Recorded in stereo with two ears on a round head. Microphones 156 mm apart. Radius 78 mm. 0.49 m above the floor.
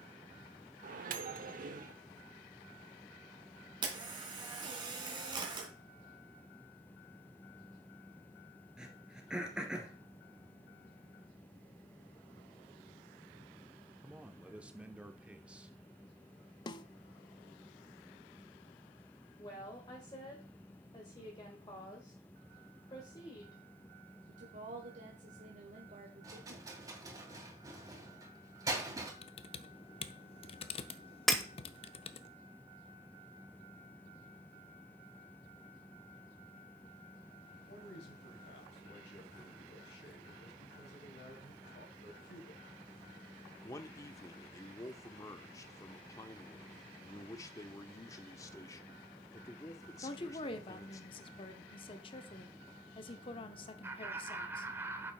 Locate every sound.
0.8 s a microwave: 55° right (ahead or behind), 0.9 m
3.8 s a camera shutter: 30° right (ahead or behind), 3 m
8.8 s throat clearing: 5° right (ahead or behind), 1.8 m
14.0 s a man speaking: 10° right (ahead or behind), 0.9 m
16.7 s a snare drum: 25° left (ahead or behind), 0.5 m
19.4 s a woman speaking: 25° left (ahead or behind), 1.6 m
24.3 s a woman speaking: 45° right (ahead or behind), 1.3 m
26.2 s a rattle: 20° right (ahead or behind), 3 m
29.2 s typing on a keyboard: 35° left (ahead or behind), 0.6 m
31.3 s breaking glass: centre (ahead or behind), 1.1 m
37.7 s a man speaking: 70° left (ahead or behind), 3 m
43.6 s a man speaking: 20° left (ahead or behind), 0.8 m
50.0 s a woman speaking: 30° left (ahead or behind), 0.8 m
53.8 s laughter: 15° right (ahead or behind), 1.4 m